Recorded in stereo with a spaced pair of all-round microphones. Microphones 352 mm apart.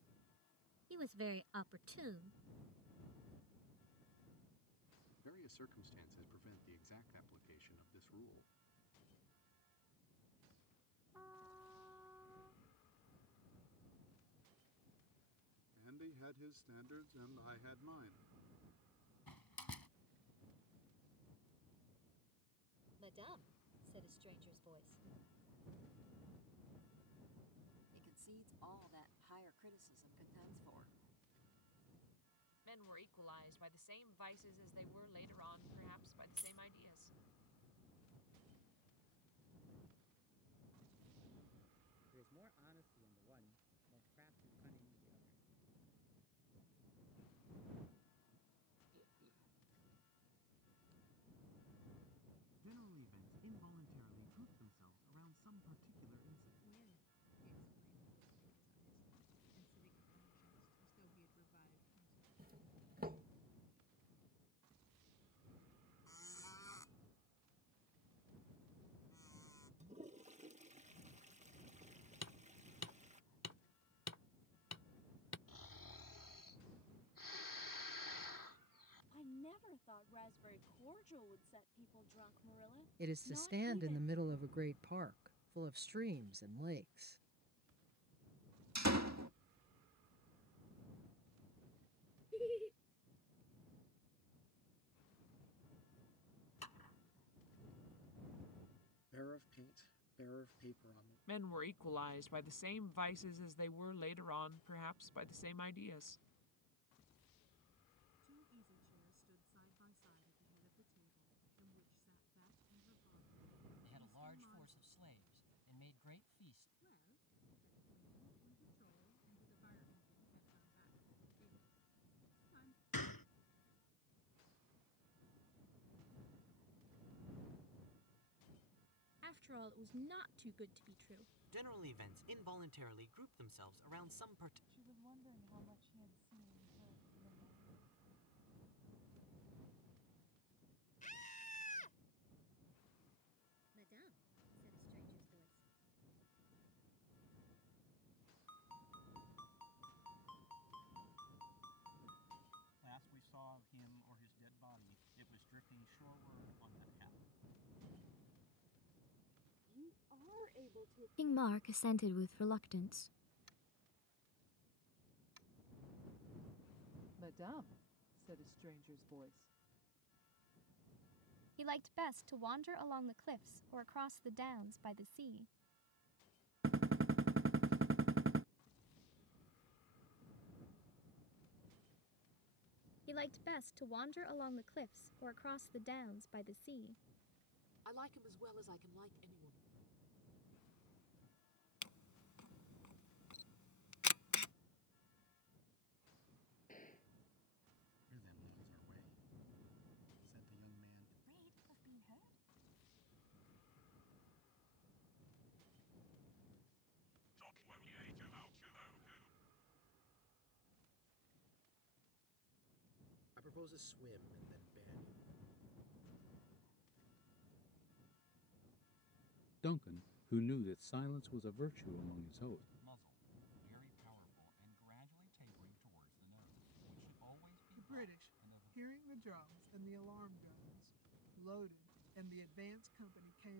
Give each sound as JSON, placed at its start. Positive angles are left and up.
{"t": 0.9, "sound": "a woman speaking", "side_deg": -40}
{"t": 5.2, "sound": "a man speaking", "side_deg": 65}
{"t": 11.1, "sound": "a trumpet", "side_deg": -5}
{"t": 15.8, "sound": "a man speaking", "side_deg": -55}
{"t": 19.3, "sound": "a door slam", "side_deg": 80}
{"t": 23.0, "sound": "a woman speaking", "side_deg": -15}
{"t": 27.9, "sound": "a woman speaking", "side_deg": -90}
{"t": 32.6, "sound": "a woman speaking", "side_deg": 70}
{"t": 36.4, "sound": "keys jangling", "side_deg": 0}
{"t": 42.1, "sound": "a man speaking", "side_deg": -5}
{"t": 48.9, "sound": "throat clearing", "side_deg": -40}
{"t": 52.6, "sound": "a man speaking", "side_deg": -45}
{"t": 56.6, "sound": "a woman speaking", "side_deg": 25}
{"t": 62.4, "sound": "a doorbell", "side_deg": -25}
{"t": 66.1, "sound": "a squeak", "side_deg": 10}
{"t": 69.8, "sound": "a toilet flushing", "side_deg": -20}
{"t": 72.2, "sound": "hammering", "side_deg": 45}
{"t": 75.5, "sound": "snoring", "side_deg": 65}
{"t": 79.1, "sound": "a woman speaking", "side_deg": 20}
{"t": 83.0, "sound": "a woman speaking", "side_deg": -30}
{"t": 88.8, "sound": "a door slam", "side_deg": -50}
{"t": 92.3, "sound": "laughter", "side_deg": 0}
{"t": 96.6, "sound": "a clap", "side_deg": 90}
{"t": 99.1, "sound": "a man speaking", "side_deg": 40}
{"t": 101.3, "sound": "a woman speaking", "side_deg": 60}
{"t": 108.2, "sound": "a woman speaking", "side_deg": -35}
{"t": 113.8, "sound": "a man speaking", "side_deg": 75}
{"t": 116.8, "sound": "a woman speaking", "side_deg": 30}
{"t": 122.9, "sound": "a gunshot", "side_deg": 75}
{"t": 129.2, "sound": "a woman speaking", "side_deg": -30}
{"t": 131.5, "sound": "a man speaking", "side_deg": -70}
{"t": 134.7, "sound": "a woman speaking", "side_deg": -15}
{"t": 141.0, "sound": "a scream", "side_deg": 20}
{"t": 143.7, "sound": "a woman speaking", "side_deg": -25}
{"t": 148.5, "sound": "a ringtone", "side_deg": 75}
{"t": 152.8, "sound": "a man speaking", "side_deg": 80}
{"t": 159.7, "sound": "a woman speaking", "side_deg": -20}
{"t": 161.2, "sound": "a woman speaking", "side_deg": 45}
{"t": 163.5, "sound": "tapping", "side_deg": -65}
{"t": 167.2, "sound": "a woman speaking", "side_deg": -10}
{"t": 171.6, "sound": "a woman speaking", "side_deg": -80}
{"t": 176.6, "sound": "a gunshot", "side_deg": -35}
{"t": 183.1, "sound": "a woman speaking", "side_deg": 30}
{"t": 187.8, "sound": "a woman speaking", "side_deg": -55}
{"t": 191.8, "sound": "a camera shutter", "side_deg": 55}
{"t": 196.7, "sound": "a gunshot", "side_deg": 20}
{"t": 198.1, "sound": "a man speaking", "side_deg": -40}
{"t": 201.3, "sound": "a woman speaking", "side_deg": -75}
{"t": 207.4, "sound": "whispering", "side_deg": 0}
{"t": 213.4, "sound": "a man speaking", "side_deg": -40}
{"t": 219.6, "sound": "a man speaking", "side_deg": 30}
{"t": 222.8, "sound": "a man speaking", "side_deg": -80}
{"t": 227.8, "sound": "a woman speaking", "side_deg": -75}